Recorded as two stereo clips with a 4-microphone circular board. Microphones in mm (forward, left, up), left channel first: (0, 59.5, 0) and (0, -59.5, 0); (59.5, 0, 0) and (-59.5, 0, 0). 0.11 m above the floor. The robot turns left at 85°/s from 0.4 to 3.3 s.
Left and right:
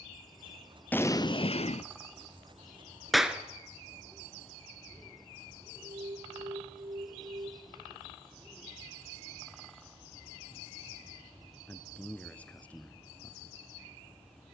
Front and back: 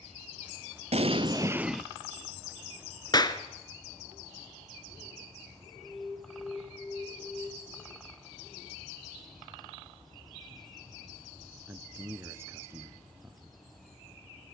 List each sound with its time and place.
0.9 s an explosion: 165° left, 0.5 m; by 1.9 s 85° left, 0.5 m
3.1 s a clap: straight ahead, 1.0 m; by 3.4 s 10° right, 1.0 m
5.8 s an alarm: 60° right, 5.5 m
11.7 s a man speaking: 150° left, 1.1 m